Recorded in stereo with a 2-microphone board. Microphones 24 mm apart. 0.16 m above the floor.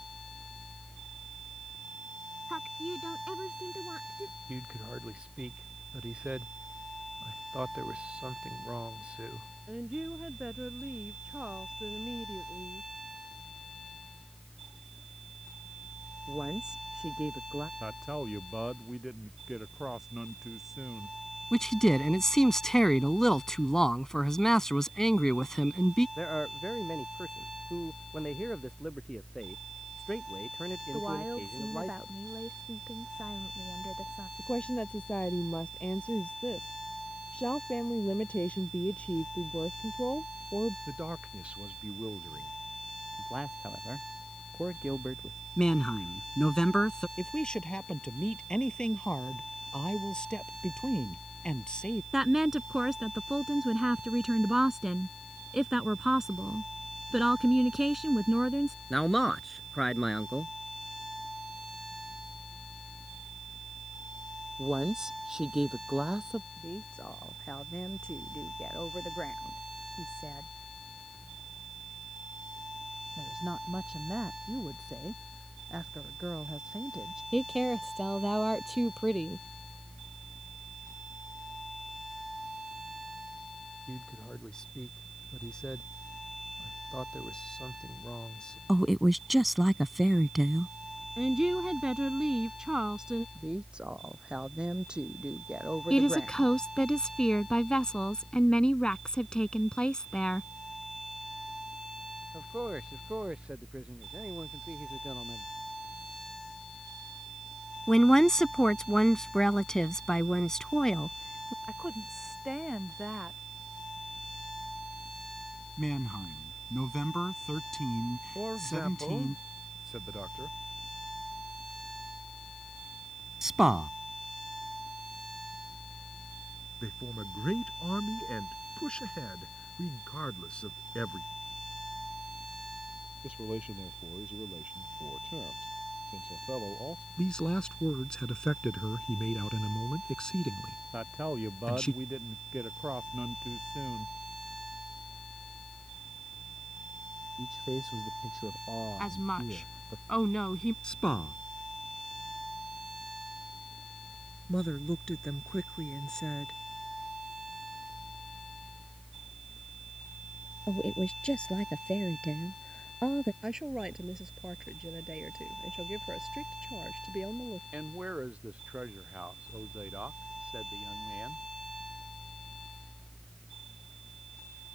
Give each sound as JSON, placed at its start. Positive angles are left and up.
{"t": 2.5, "sound": "a woman speaking", "side_deg": -25}
{"t": 4.5, "sound": "a man speaking", "side_deg": -55}
{"t": 9.7, "sound": "a woman speaking", "side_deg": -35}
{"t": 16.3, "sound": "a woman speaking", "side_deg": -40}
{"t": 17.8, "sound": "a man speaking", "side_deg": -15}
{"t": 21.5, "sound": "a man speaking", "side_deg": 20}
{"t": 26.2, "sound": "a man speaking", "side_deg": 15}
{"t": 30.9, "sound": "a woman speaking", "side_deg": -35}
{"t": 34.4, "sound": "a woman speaking", "side_deg": 70}
{"t": 40.9, "sound": "a man speaking", "side_deg": -50}
{"t": 43.2, "sound": "a man speaking", "side_deg": -15}
{"t": 45.6, "sound": "a man speaking", "side_deg": 35}
{"t": 47.2, "sound": "a woman speaking", "side_deg": 40}
{"t": 52.1, "sound": "a woman speaking", "side_deg": -20}
{"t": 58.9, "sound": "a man speaking", "side_deg": 10}
{"t": 64.6, "sound": "a woman speaking", "side_deg": -25}
{"t": 66.6, "sound": "a woman speaking", "side_deg": 45}
{"t": 73.2, "sound": "a woman speaking", "side_deg": -25}
{"t": 77.3, "sound": "a woman speaking", "side_deg": 0}
{"t": 83.9, "sound": "a man speaking", "side_deg": 35}
{"t": 88.7, "sound": "a woman speaking", "side_deg": 0}
{"t": 91.2, "sound": "a woman speaking", "side_deg": -30}
{"t": 93.3, "sound": "a woman speaking", "side_deg": -45}
{"t": 95.9, "sound": "a woman speaking", "side_deg": 40}
{"t": 102.3, "sound": "a man speaking", "side_deg": -45}
{"t": 107.9, "sound": "a woman speaking", "side_deg": 25}
{"t": 111.6, "sound": "a woman speaking", "side_deg": -15}
{"t": 115.8, "sound": "a man speaking", "side_deg": 15}
{"t": 118.3, "sound": "a man speaking", "side_deg": -20}
{"t": 123.4, "sound": "a man speaking", "side_deg": -20}
{"t": 126.8, "sound": "a man speaking", "side_deg": 50}
{"t": 133.2, "sound": "a man speaking", "side_deg": -55}
{"t": 137.2, "sound": "a man speaking", "side_deg": 35}
{"t": 140.9, "sound": "a man speaking", "side_deg": -80}
{"t": 147.4, "sound": "a man speaking", "side_deg": -15}
{"t": 149.0, "sound": "a woman speaking", "side_deg": 25}
{"t": 150.8, "sound": "a man speaking", "side_deg": 40}
{"t": 154.5, "sound": "a woman speaking", "side_deg": 25}
{"t": 160.7, "sound": "a woman speaking", "side_deg": 45}
{"t": 163.4, "sound": "a woman speaking", "side_deg": -25}
{"t": 167.7, "sound": "a man speaking", "side_deg": -75}